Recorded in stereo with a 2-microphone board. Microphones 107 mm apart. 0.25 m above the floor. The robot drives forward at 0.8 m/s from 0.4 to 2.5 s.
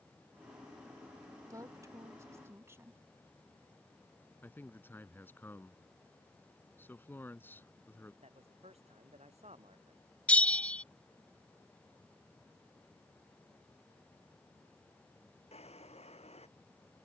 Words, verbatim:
Dog Trail's extinction. I think the time has come. So Florence, with her... That was the first time that I saw Martha.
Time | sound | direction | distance
1.5 | a woman speaking | 35° right (ahead or behind) | ?
4.4 | a man speaking | 20° left (ahead or behind) | ?
8.2 | a man speaking | 85° right | ?
10.3 | a bell | 10° left (ahead or behind) | ?
15.5 | a drawer | 75° left (ahead or behind) | ?